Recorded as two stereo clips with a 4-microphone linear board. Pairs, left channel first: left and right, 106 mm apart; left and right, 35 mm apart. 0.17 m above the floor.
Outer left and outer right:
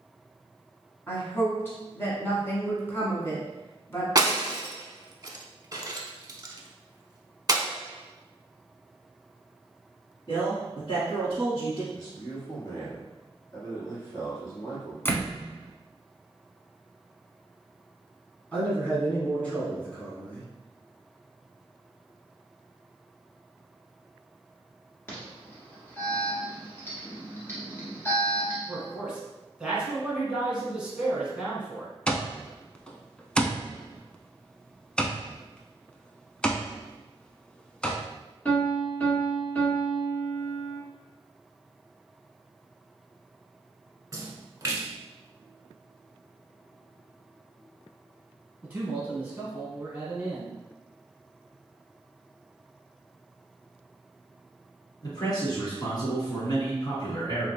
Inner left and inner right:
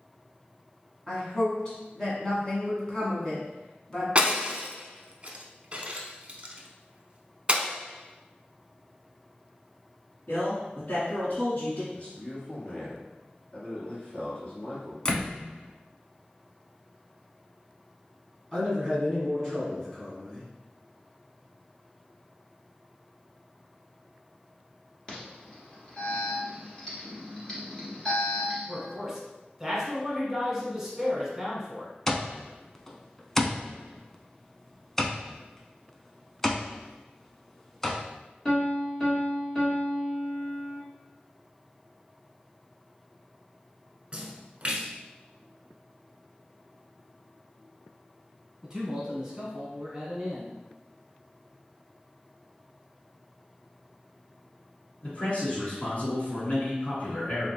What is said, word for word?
I hoped that nothing would come of it, but Bill, what that girl told you didn't... This beautiful man evidently felt as Michael. I never had any more trouble with Conway. Well, of course, that's what one who dies in despair is bound for. The tumult and the scuffle were at an end. The press is responsible for many popular errors.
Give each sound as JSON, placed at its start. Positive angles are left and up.
{"t": 1.1, "sound": "a woman speaking", "side_deg": 25, "distance_m": 1.4}
{"t": 4.2, "sound": "breaking glass", "side_deg": -35, "distance_m": 0.5}
{"t": 10.3, "sound": "a man speaking", "side_deg": 45, "distance_m": 1.4}
{"t": 11.9, "sound": "a man speaking", "side_deg": 35, "distance_m": 1.9}
{"t": 15.1, "sound": "a door slam", "side_deg": 20, "distance_m": 0.8}
{"t": 18.5, "sound": "a man speaking", "side_deg": 15, "distance_m": 1.6}
{"t": 25.1, "sound": "an alarm", "side_deg": 25, "distance_m": 1.7}
{"t": 28.7, "sound": "a man speaking", "side_deg": -10, "distance_m": 1.3}
{"t": 32.1, "sound": "an alarm clock", "side_deg": 10, "distance_m": 0.5}
{"t": 38.5, "sound": "a piano", "side_deg": 15, "distance_m": 1.3}
{"t": 44.1, "sound": "a splash", "side_deg": -30, "distance_m": 0.8}
{"t": 48.6, "sound": "a man speaking", "side_deg": -15, "distance_m": 1.7}
{"t": 55.0, "sound": "a man speaking", "side_deg": 40, "distance_m": 1.8}